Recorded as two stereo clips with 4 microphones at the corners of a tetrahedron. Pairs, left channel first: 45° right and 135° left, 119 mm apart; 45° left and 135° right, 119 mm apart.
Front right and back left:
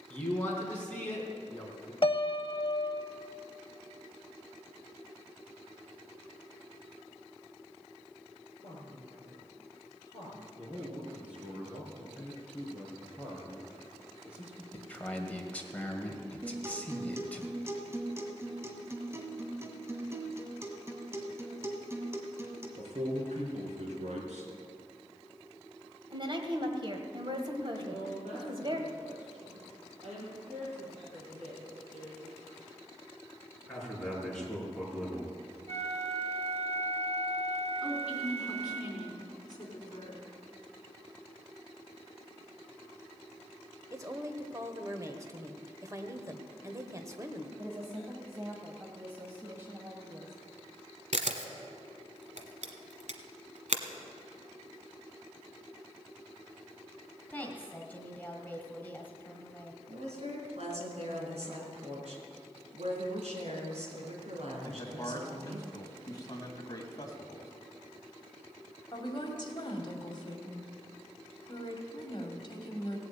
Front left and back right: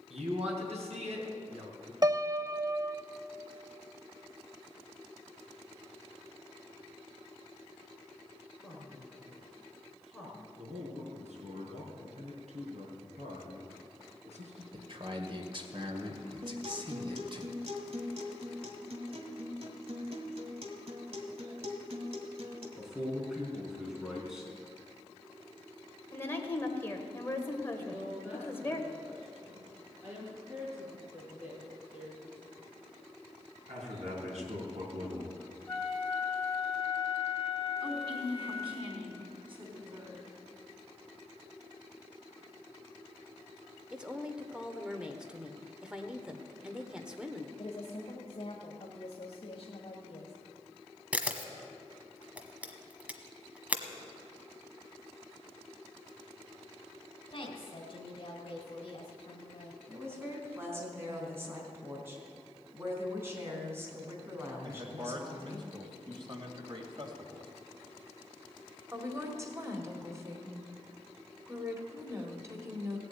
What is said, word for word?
You wanted to see it. Yo. Tried the experiment and succeeded. A full pupil of his rights. And then I came up here and wrote some poetry. It was very... After that, they spoke but little. Oh, Amy, how can you? Said the bird. It's only to call the mermaids to me, if I need them, and they can't swim. It is a simple example of the association of ideas. Thanks, said Jimmy Dale gratefully as he turned away. It was very pleasant there on the side porch, where there were chairs, a wicker lounge, and a bar at the minstrel who sung at the great festival. Are we going to land, Uncle Phaeton? Queried Bruno, taking note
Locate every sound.
0.1 s a man speaking: 125° right, 3.5 m
2.0 s a piano: 85° right, 0.7 m
8.6 s a woman speaking: 140° left, 5.5 m
10.6 s a man speaking: 145° right, 4.5 m
14.7 s a man speaking: 120° right, 1.9 m
16.4 s a guitar: 160° right, 1.6 m
22.8 s a man speaking: 140° left, 4 m
26.1 s a woman speaking: 110° left, 1.8 m
27.8 s a woman speaking: 160° left, 7 m
33.7 s a man speaking: 135° right, 4.5 m
35.7 s a flute: 120° left, 3.5 m
37.8 s a woman speaking: 95° right, 4 m
43.9 s a woman speaking: 150° left, 1.2 m
47.6 s a woman speaking: 70° left, 1.6 m
51.1 s a camera shutter: 145° left, 1.1 m
57.3 s a woman speaking: 25° left, 1.8 m
59.9 s a woman speaking: 155° left, 4 m
64.6 s a man speaking: 95° right, 2.5 m
68.9 s a woman speaking: 80° right, 2 m